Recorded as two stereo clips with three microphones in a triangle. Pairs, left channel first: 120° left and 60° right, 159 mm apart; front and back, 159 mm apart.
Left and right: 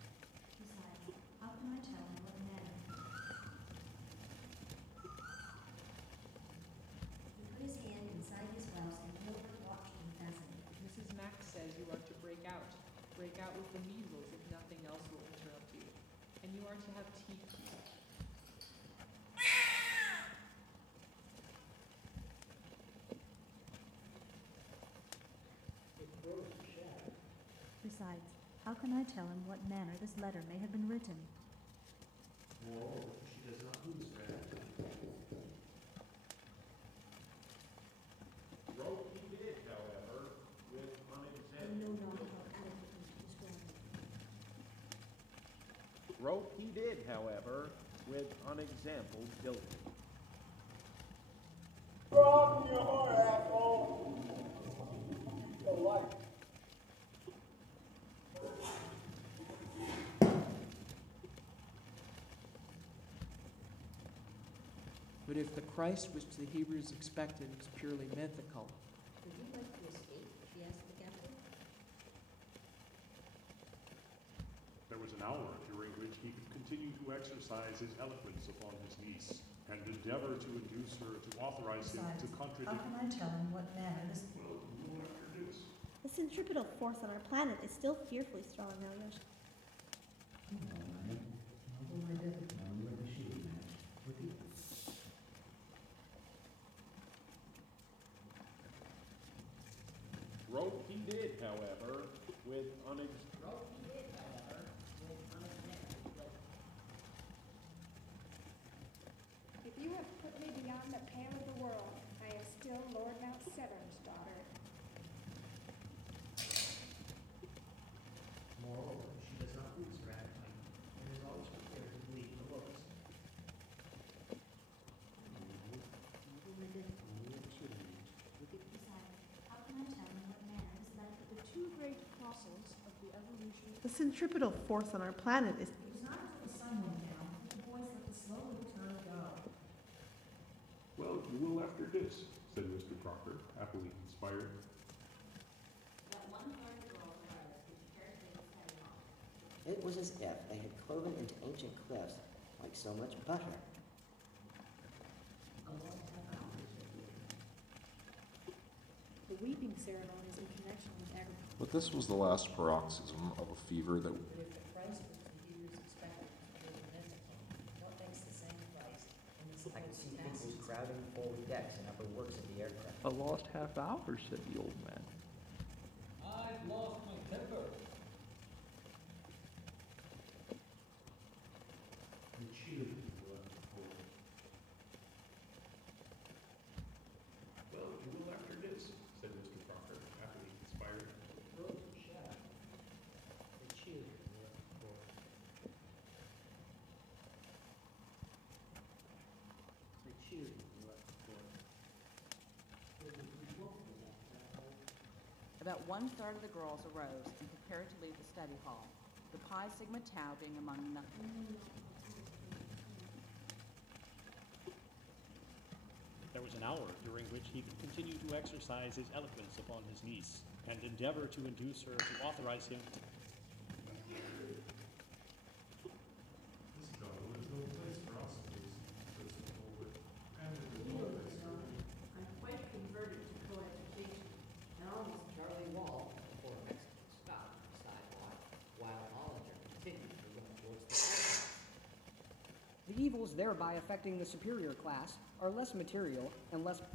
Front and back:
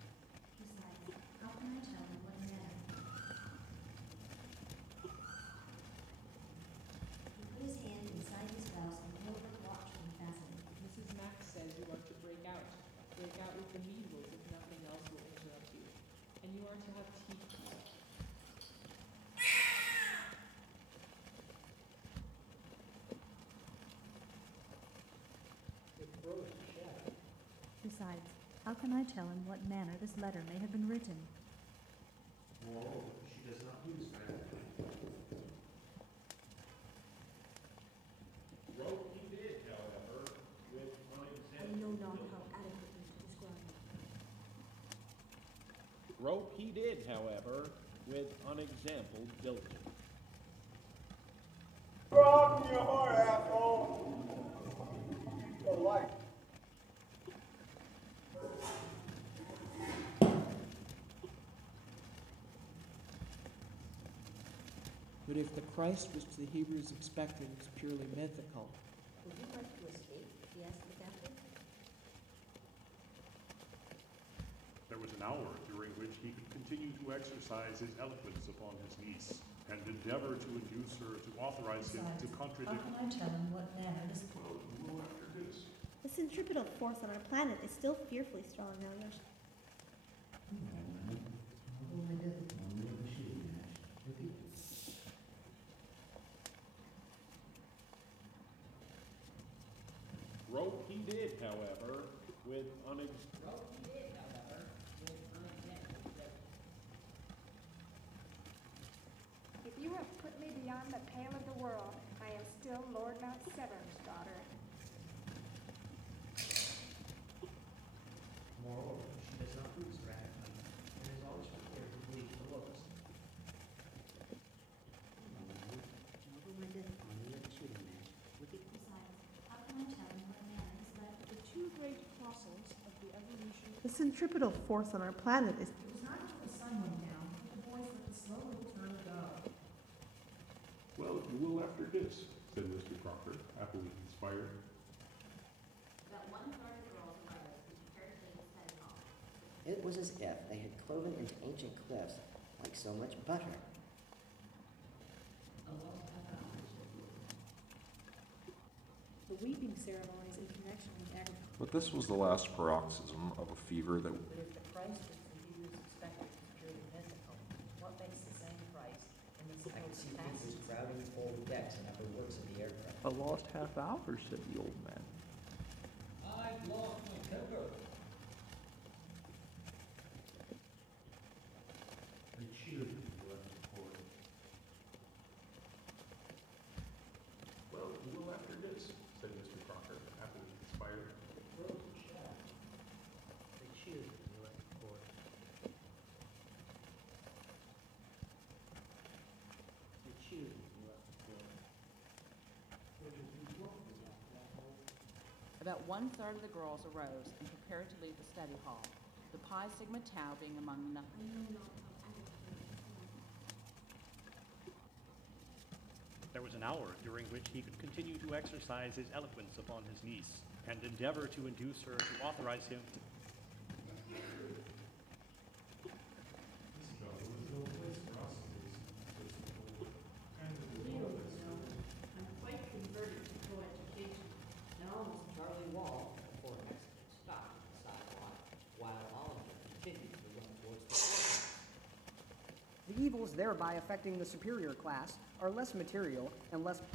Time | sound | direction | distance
0.6 | a woman speaking | 5° left | 6.5 m
2.9 | a bird | 145° right | 4 m
7.4 | a woman speaking | 35° right | 4 m
10.8 | a woman speaking | 30° left | 1.3 m
17.5 | keys jangling | 50° right | 4.5 m
19.4 | a baby crying | 25° left | 3 m
26.0 | a man speaking | 105° left | 2 m
27.8 | a woman speaking | 120° right | 0.5 m
32.6 | a man speaking | 10° left | 9 m
34.0 | writing | 35° right | 4 m
38.7 | a man speaking | 10° left | 7 m
41.6 | a woman speaking | 105° left | 2.5 m
46.2 | a man speaking | straight behind | 0.6 m
52.1 | a shout | 85° right | 0.8 m
58.3 | dishes clattering | 110° right | 9 m
60.2 | a thud | 50° left | 1.6 m
65.3 | a woman speaking | 155° right | 0.7 m
69.2 | a woman speaking | 110° left | 2.5 m
74.9 | a man speaking | 115° right | 1.6 m
81.8 | a woman speaking | 130° right | 3.5 m
84.3 | a man speaking | 60° right | 5 m
86.0 | a woman speaking | 20° right | 0.9 m
90.5 | a man speaking | 20° left | 3 m
94.5 | a dropped coin | 45° left | 10 m
100.5 | a man speaking | 20° right | 1.2 m
103.4 | a man speaking | 170° right | 6 m
109.6 | a woman speaking | 100° left | 1.5 m
116.4 | a camera shutter | 175° right | 5 m
118.6 | a man speaking | 130° right | 7 m
125.2 | a man speaking | 95° left | 1.8 m
128.7 | a woman speaking | 50° left | 6 m
131.2 | a woman speaking | 160° left | 1.0 m
133.8 | a woman speaking | 140° right | 0.6 m
135.8 | a woman speaking | 120° right | 9 m
141.0 | a man speaking | 160° left | 1.1 m
146.1 | a woman speaking | 65° left | 5.5 m
149.7 | a man speaking | 160° left | 1.4 m
155.6 | a man speaking | 10° left | 9.5 m
159.3 | a woman speaking | 25° right | 1.2 m
161.6 | a man speaking | 75° left | 0.8 m
164.3 | a woman speaking | 80° right | 3 m
169.7 | a man speaking | 20° left | 2.5 m
173.0 | a man speaking | 55° left | 0.6 m
176.2 | a man speaking | 15° right | 4 m
182.4 | a man speaking | 80° right | 4 m
187.7 | a man speaking | 60° right | 2.5 m
191.3 | a man speaking | 35° left | 7.5 m
193.6 | a man speaking | 100° right | 2 m
200.0 | a man speaking | 175° right | 1.4 m
203.0 | a woman speaking | 30° left | 9 m
205.6 | a woman speaking | 155° left | 0.7 m
211.1 | a woman speaking | 105° right | 6 m
216.3 | a man speaking | 105° left | 0.7 m
222.0 | dishes clattering | 55° left | 1.9 m
223.8 | a sneeze | 25° right | 5 m
226.7 | a man speaking | 25° left | 9.5 m
230.7 | a woman speaking | 130° right | 7.5 m
235.3 | a man speaking | 40° right | 2.5 m
240.9 | tearing paper | 135° left | 2 m
242.9 | a man speaking | 125° left | 0.7 m